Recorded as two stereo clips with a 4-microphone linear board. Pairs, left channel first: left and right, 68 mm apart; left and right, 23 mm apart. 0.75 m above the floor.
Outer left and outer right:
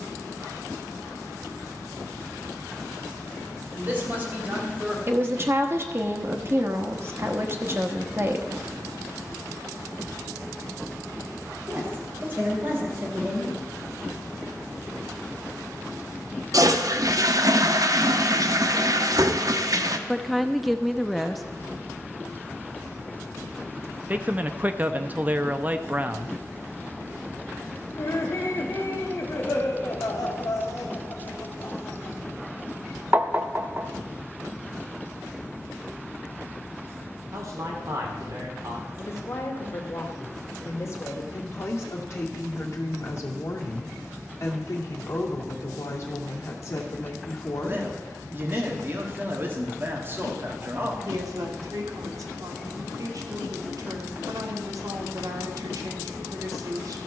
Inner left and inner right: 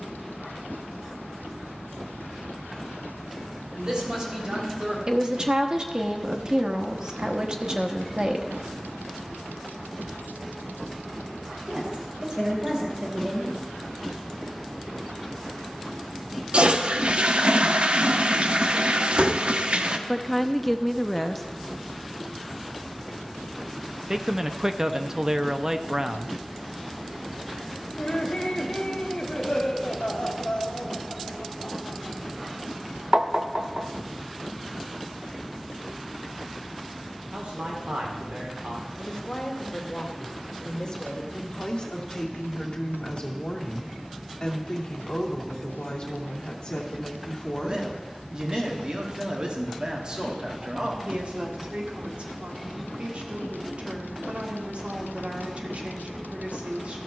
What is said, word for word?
This must be done thoroughly. It was a childish game of funerals at which the children played. Yes, it's very pleasant, said the idiot. But kindly give me the rest. Bake them in a quick oven until they are a light brown. How's my pie, very hot? It is quiet and walking. In this way, in place of taking her dream as a warning and thinking over what the wise woman had said the night before. Well, Jeanette, the old fellow isn't a bad sort after all. He has left three comments upon me. Each will be returned, but I am resolved that our interchange of courtesies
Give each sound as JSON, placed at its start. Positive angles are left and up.
{"t": 3.7, "sound": "a man speaking", "side_deg": -30, "distance_m": 3.5}
{"t": 5.1, "sound": "a woman speaking", "side_deg": -40, "distance_m": 1.0}
{"t": 11.7, "sound": "a woman speaking", "side_deg": -30, "distance_m": 3.0}
{"t": 16.5, "sound": "a toilet flushing", "side_deg": -65, "distance_m": 0.6}
{"t": 20.1, "sound": "a woman speaking", "side_deg": 0, "distance_m": 0.5}
{"t": 24.1, "sound": "a man speaking", "side_deg": -25, "distance_m": 0.6}
{"t": 27.9, "sound": "laughter", "side_deg": 60, "distance_m": 2.0}
{"t": 33.1, "sound": "tapping", "side_deg": -30, "distance_m": 0.6}
{"t": 37.3, "sound": "a man speaking", "side_deg": -55, "distance_m": 2.0}
{"t": 39.0, "sound": "a woman speaking", "side_deg": 45, "distance_m": 1.9}
{"t": 41.3, "sound": "a woman speaking", "side_deg": 45, "distance_m": 2.5}
{"t": 47.6, "sound": "a man speaking", "side_deg": -35, "distance_m": 1.7}
{"t": 51.0, "sound": "a woman speaking", "side_deg": -70, "distance_m": 1.8}